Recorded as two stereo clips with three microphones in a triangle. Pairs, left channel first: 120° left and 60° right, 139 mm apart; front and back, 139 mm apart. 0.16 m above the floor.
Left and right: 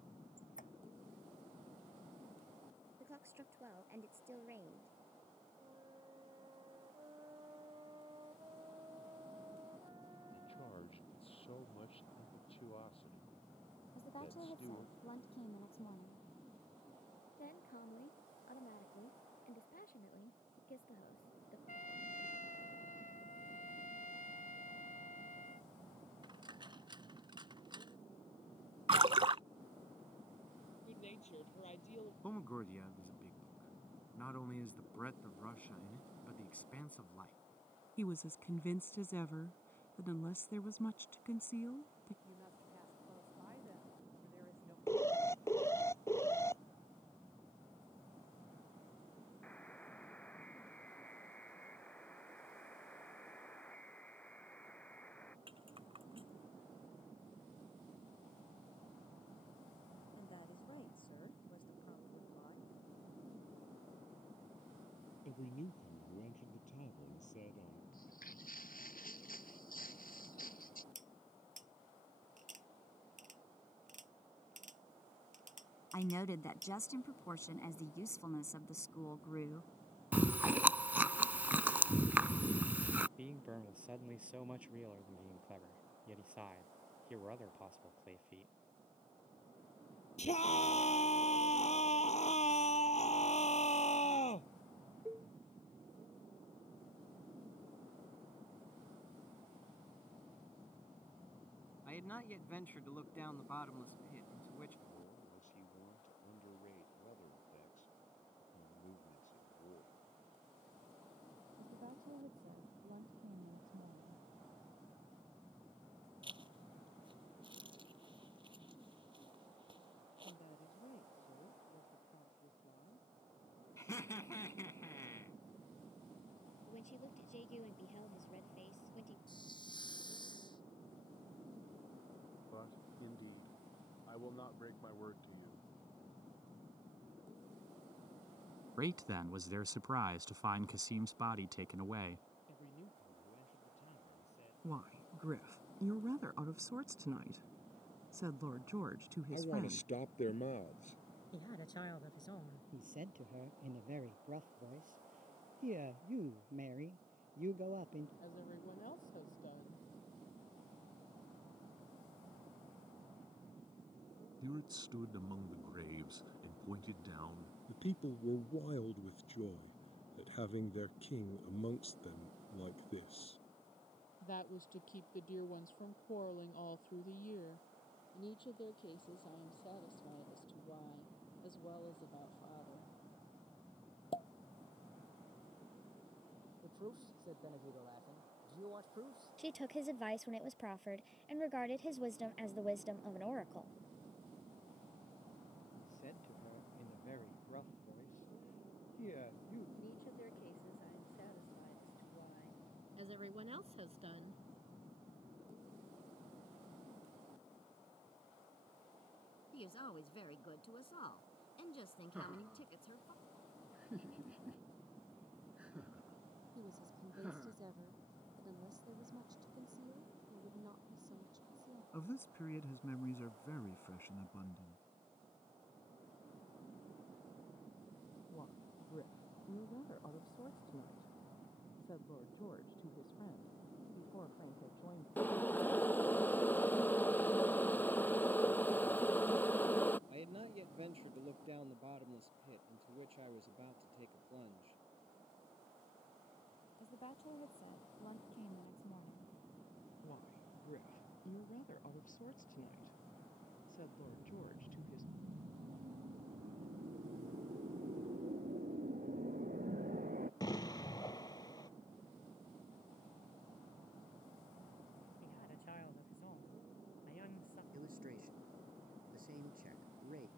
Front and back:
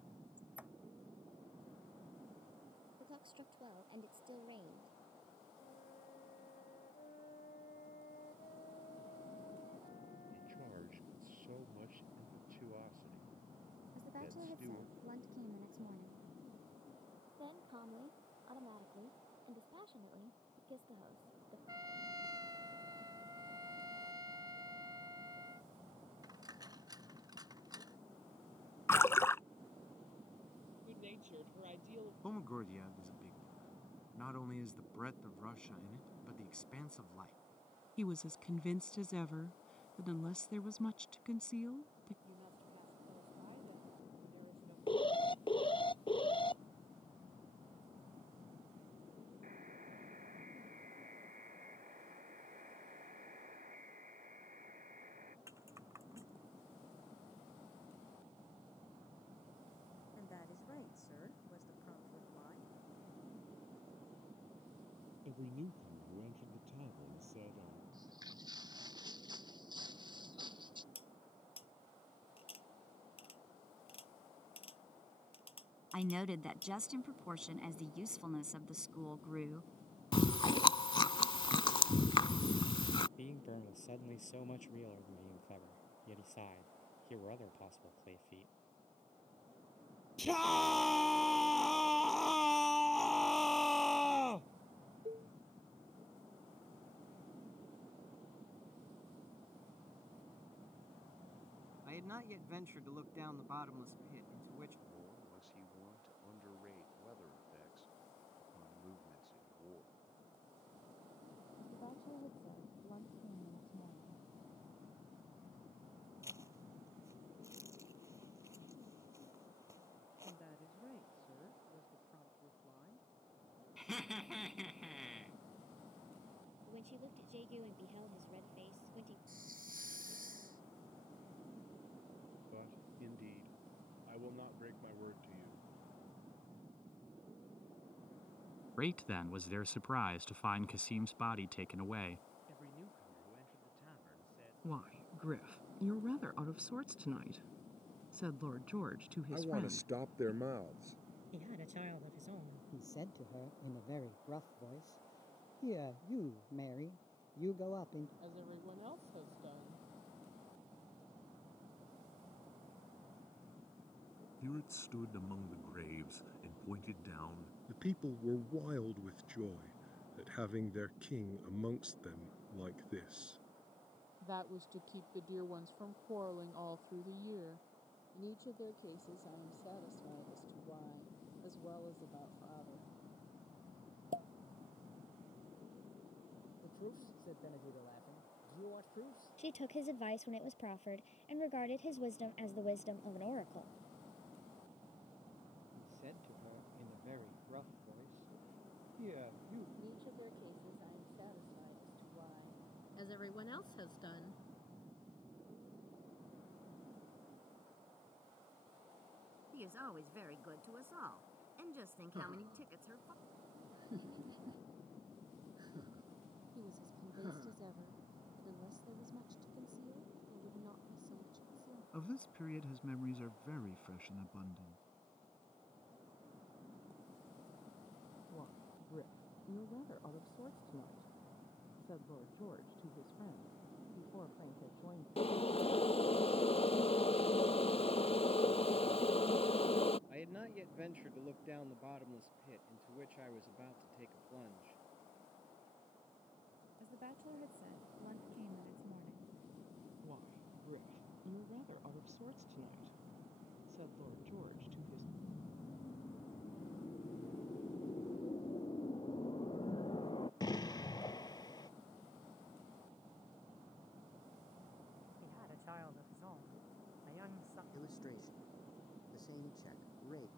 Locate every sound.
0.4 s a squeak: 100° left
3.0 s a woman speaking: 130° right
5.6 s a flute: straight ahead
10.3 s a man speaking: 165° left
13.9 s a woman speaking: 165° left
17.4 s a woman speaking: 125° left
21.7 s a trumpet: 120° left
26.2 s a dropped coin: 120° right
28.9 s a splash: 60° right
30.9 s a woman speaking: 155° left
32.2 s a man speaking: 70° left
38.0 s a woman speaking: 75° left
42.2 s a woman speaking: 130° right
44.9 s an alarm: 50° left
49.4 s a buzzer: 160° right
55.5 s a rattle: 110° right
60.2 s a woman speaking: 65° left
65.2 s a man speaking: 145° left
67.9 s footsteps: 115° left; by 70.8 s 125° left
71.0 s cutlery clinking: 45° right
75.9 s a woman speaking: 105° left
80.1 s chewing: 5° left
83.2 s a man speaking: 20° left
90.2 s a scream: 90° left
95.0 s a cowbell: 135° right
101.8 s a man speaking: 165° left
104.9 s a man speaking: 90° left
111.6 s a woman speaking: 50° right
116.2 s a zipper: 110° right
120.2 s a woman speaking: 80° left
123.8 s laughter: 95° left
126.7 s a woman speaking: 145° left
129.3 s a hiss: 175° left
132.5 s a man speaking: straight behind
138.8 s a man speaking: 70° right
142.5 s a man speaking: 80° left
144.6 s a woman speaking: 110° right
149.3 s a man speaking: 115° left
151.3 s a man speaking: 175° left
152.7 s a man speaking: 65° right
158.2 s a woman speaking: 140° left
164.4 s a man speaking: 50° right
167.7 s a man speaking: 100° left
174.2 s a woman speaking: 115° left
178.1 s a woman speaking: 65° left
184.1 s a pop: 170° left
186.6 s a man speaking: 5° right
189.4 s a woman speaking: 30° left
195.8 s a man speaking: 145° left
199.8 s a woman speaking: 120° left
203.0 s a woman speaking: 45° right
209.5 s a woman speaking: 115° left
212.1 s laughter: 140° right
216.6 s a woman speaking: 120° right
221.9 s a man speaking: 70° left
228.3 s a woman speaking: 60° left
235.2 s boiling: 45° left
240.1 s a man speaking: 100° right
246.8 s a woman speaking: 165° left
250.0 s a woman speaking: 140° left
254.0 s a whoosh: 50° right
260.4 s an explosion: 60° left
265.2 s a man speaking: 110° left
267.7 s a man speaking: 60° right